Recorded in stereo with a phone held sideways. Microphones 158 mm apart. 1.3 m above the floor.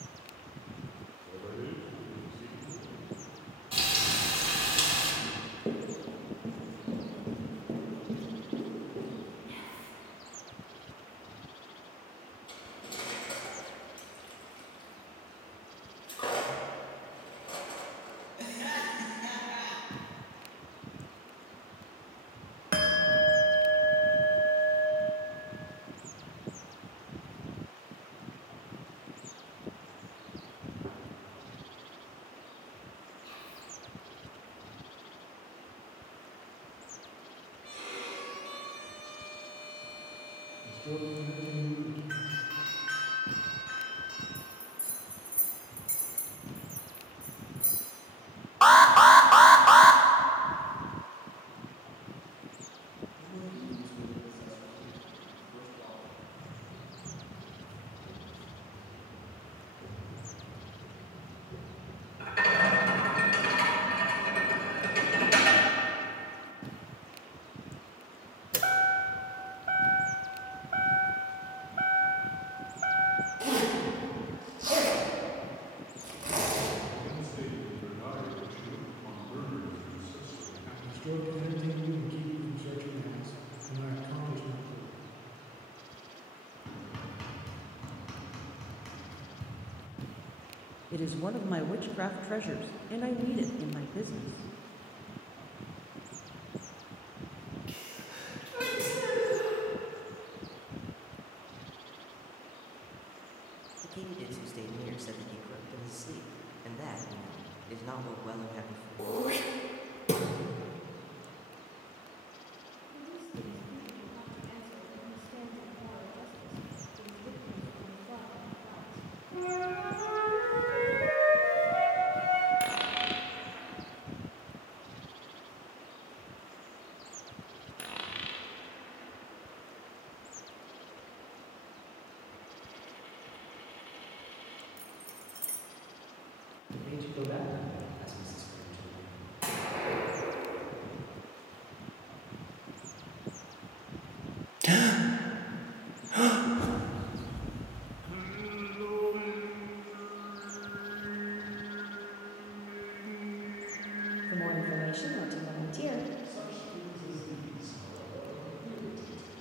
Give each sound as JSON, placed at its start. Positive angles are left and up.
{"t": 1.2, "sound": "a man speaking", "side_deg": -25, "distance_m": 1.0}
{"t": 3.7, "sound": "frying", "side_deg": -35, "distance_m": 1.5}
{"t": 5.2, "sound": "running footsteps", "side_deg": 25, "distance_m": 1.4}
{"t": 9.5, "sound": "whispering", "side_deg": 45, "distance_m": 3.0}
{"t": 12.5, "sound": "cutlery clinking", "side_deg": 30, "distance_m": 0.9}
{"t": 18.4, "sound": "laughter", "side_deg": -80, "distance_m": 1.3}
{"t": 22.7, "sound": "a bell", "side_deg": -70, "distance_m": 0.7}
{"t": 30.8, "sound": "a gunshot", "side_deg": -35, "distance_m": 0.5}
{"t": 33.2, "sound": "whispering", "side_deg": 30, "distance_m": 2.5}
{"t": 37.6, "sound": "a violin", "side_deg": -45, "distance_m": 1.4}
{"t": 40.6, "sound": "a man speaking", "side_deg": 35, "distance_m": 1.9}
{"t": 42.1, "sound": "a doorbell", "side_deg": -5, "distance_m": 1.7}
{"t": 44.4, "sound": "a bell", "side_deg": -60, "distance_m": 1.1}
{"t": 48.6, "sound": "an alarm", "side_deg": 5, "distance_m": 0.6}
{"t": 53.2, "sound": "a man speaking", "side_deg": 70, "distance_m": 1.5}
{"t": 56.0, "sound": "running footsteps", "side_deg": 60, "distance_m": 2.5}
{"t": 62.2, "sound": "a rattle", "side_deg": -75, "distance_m": 1.3}
{"t": 68.5, "sound": "a chime", "side_deg": -60, "distance_m": 0.6}
{"t": 73.4, "sound": "a zipper", "side_deg": -55, "distance_m": 1.4}
{"t": 76.9, "sound": "a man speaking", "side_deg": 15, "distance_m": 3.0}
{"t": 80.8, "sound": "a man speaking", "side_deg": -70, "distance_m": 1.4}
{"t": 86.7, "sound": "hammering", "side_deg": 0, "distance_m": 3.0}
{"t": 90.9, "sound": "a woman speaking", "side_deg": 10, "distance_m": 0.6}
{"t": 97.7, "sound": "a sneeze", "side_deg": -10, "distance_m": 2.5}
{"t": 103.8, "sound": "a man speaking", "side_deg": 0, "distance_m": 1.0}
{"t": 109.0, "sound": "throat clearing", "side_deg": 45, "distance_m": 0.8}
{"t": 112.9, "sound": "a woman speaking", "side_deg": -55, "distance_m": 1.5}
{"t": 119.3, "sound": "a flute", "side_deg": 85, "distance_m": 3.0}
{"t": 122.6, "sound": "a dropped coin", "side_deg": -10, "distance_m": 0.6}
{"t": 127.8, "sound": "a dropped coin", "side_deg": 10, "distance_m": 0.7}
{"t": 134.8, "sound": "keys jangling", "side_deg": -15, "distance_m": 0.5}
{"t": 136.7, "sound": "a man speaking", "side_deg": -75, "distance_m": 1.9}
{"t": 139.4, "sound": "a gunshot", "side_deg": -10, "distance_m": 3.5}
{"t": 144.6, "sound": "a gasp", "side_deg": -50, "distance_m": 0.5}
{"t": 146.6, "sound": "a bird", "side_deg": 40, "distance_m": 0.9}
{"t": 148.0, "sound": "singing", "side_deg": -35, "distance_m": 0.6}
{"t": 154.3, "sound": "a woman speaking", "side_deg": 40, "distance_m": 1.0}
{"t": 156.3, "sound": "a man speaking", "side_deg": -55, "distance_m": 3.0}